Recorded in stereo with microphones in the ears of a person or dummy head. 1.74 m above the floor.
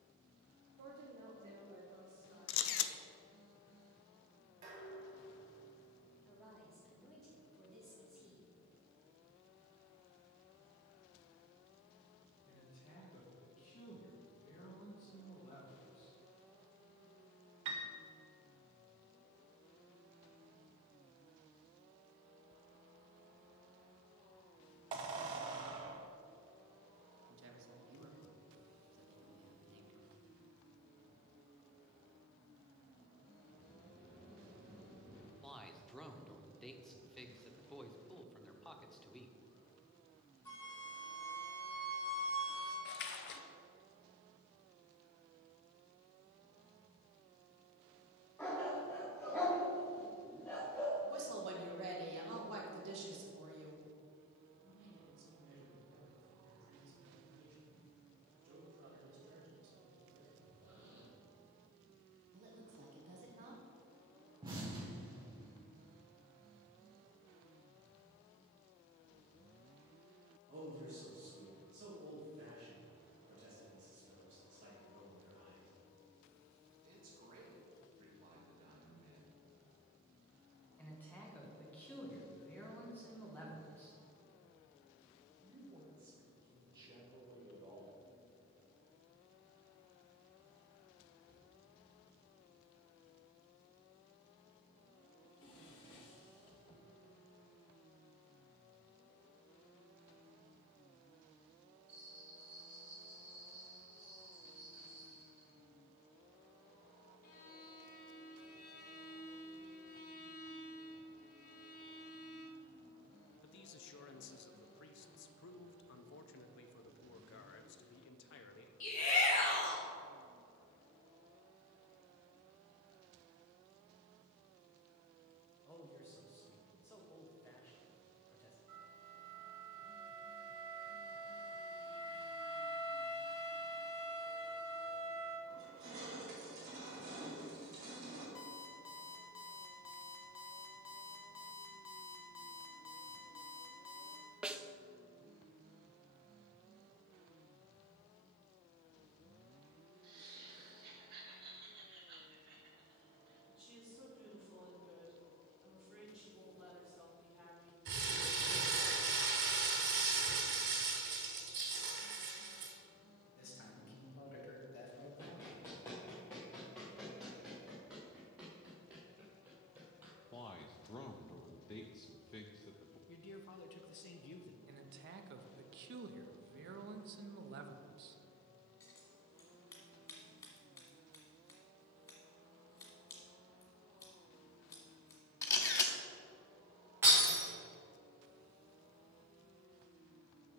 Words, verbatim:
Flies droned over the dates and figs that the boys pulled from their pockets to eat. Whistle when you're ready, and I'll wipe the dishes for you. Well, it looks like it, does it not? Oh, you're so sweet, so old-fashioned, protested Missus Phillips, slightly rolling her eyes. It's great, replied the diamond man. An attack of peculiar virulence and malevolence. You weren't speaking generally at all. These assurances of the priests proved, unfortunately for the poor guards, to be entirely... Yeah! Oh, you're so sweet, so old-fashioned, protested. She is so beautiful and good. I'm afraid she won't let herself be happy. This time, King Bodeker, that's no Flies droned over the dates and figs that the... Your dear father took the same view that an attack of peculiar virulence and malevolence.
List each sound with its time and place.
0.8 s a woman speaking: 50° right (ahead or behind), 0.9 m; by 2.7 s 65° right (ahead or behind), 3 m
2.5 s a camera shutter: 75° left (ahead or behind), 0.5 m
4.6 s dishes clattering: 35° right (ahead or behind), 2.5 m
6.2 s a woman speaking: 5° left (ahead or behind), 2.5 m
12.5 s a man speaking: 35° left (ahead or behind), 1.3 m
17.6 s a piano: 25° right (ahead or behind), 0.6 m
22.5 s a squeak: 25° right (ahead or behind), 0.6 m
27.3 s a man speaking: 80° right, 1.3 m
33.4 s a sliding door: centre (ahead or behind), 2 m
35.4 s a man speaking: centre (ahead or behind), 0.9 m
40.5 s a flute: 15° left (ahead or behind), 1.8 m
42.9 s a splash: 55° left (ahead or behind), 0.8 m
48.4 s a dog barking: 10° left (ahead or behind), 2.5 m
51.1 s a woman speaking: 60° right (ahead or behind), 2 m
54.6 s a man speaking: 75° right (ahead or behind), 2.5 m
60.4 s breathing: 15° right (ahead or behind), 2 m
62.3 s a woman speaking: 40° right (ahead or behind), 1.0 m
64.4 s an explosion: 25° right (ahead or behind), 1.8 m
70.5 s a man speaking: 40° right (ahead or behind), 3 m
76.8 s a man speaking: 40° right (ahead or behind), 2 m
80.8 s a man speaking: 10° left (ahead or behind), 1.4 m
85.4 s a man speaking: 25° right (ahead or behind), 1.7 m
91.2 s a cupboard door: 20° right (ahead or behind), 1.9 m
95.2 s a drawer: 30° left (ahead or behind), 1.2 m
101.9 s a bell: 15° right (ahead or behind), 0.9 m
107.2 s a violin: 50° left (ahead or behind), 1.3 m
113.4 s a man speaking: 70° left (ahead or behind), 0.7 m
118.8 s a shout: 45° left (ahead or behind), 2 m
125.7 s a man speaking: 15° left (ahead or behind), 1.3 m
128.7 s a flute: 50° right (ahead or behind), 1.6 m
135.5 s crushing: 45° right (ahead or behind), 2.5 m
138.3 s an alarm clock: 25° left (ahead or behind), 1.6 m
144.4 s a snare drum: 5° right (ahead or behind), 0.5 m
150.0 s laughter: 55° right (ahead or behind), 2 m
153.5 s a woman speaking: 5° right (ahead or behind), 3 m
157.8 s crumpling: 65° right (ahead or behind), 3.5 m
163.4 s a man speaking: 55° left (ahead or behind), 1.7 m
165.2 s running footsteps: 15° left (ahead or behind), 2 m; by 170.1 s 15° right (ahead or behind), 2 m
170.3 s a man speaking: 25° left (ahead or behind), 0.5 m
173.1 s a man speaking: 65° left (ahead or behind), 0.7 m
174.7 s a man speaking: 65° right (ahead or behind), 0.8 m
178.8 s scissors: 20° left (ahead or behind), 1.6 m
185.4 s a camera shutter: 15° left (ahead or behind), 0.8 m
187.0 s breaking glass: 15° right (ahead or behind), 3 m